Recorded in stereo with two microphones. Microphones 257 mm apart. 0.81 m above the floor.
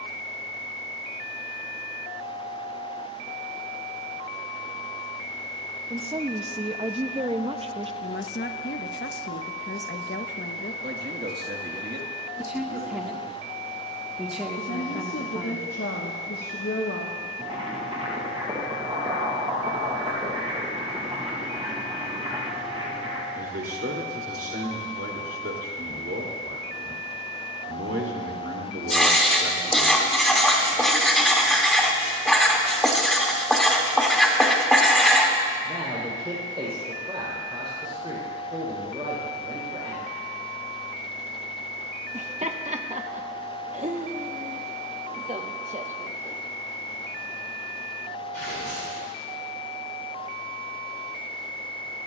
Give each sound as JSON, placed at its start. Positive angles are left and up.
{"t": 5.9, "sound": "a woman speaking", "side_deg": -25, "distance_m": 0.6}
{"t": 8.0, "sound": "a woman speaking", "side_deg": 45, "distance_m": 0.8}
{"t": 10.8, "sound": "a man speaking", "side_deg": -40, "distance_m": 1.4}
{"t": 12.4, "sound": "a woman speaking", "side_deg": -5, "distance_m": 1.5}
{"t": 14.6, "sound": "a woman speaking", "side_deg": 65, "distance_m": 1.3}
{"t": 17.4, "sound": "boiling", "side_deg": -20, "distance_m": 3.5}
{"t": 23.3, "sound": "a man speaking", "side_deg": -60, "distance_m": 2.5}
{"t": 28.9, "sound": "writing", "side_deg": 0, "distance_m": 1.8}
{"t": 35.6, "sound": "a man speaking", "side_deg": -20, "distance_m": 3.5}
{"t": 42.1, "sound": "laughter", "side_deg": -30, "distance_m": 0.9}
{"t": 48.3, "sound": "tearing paper", "side_deg": 70, "distance_m": 5.0}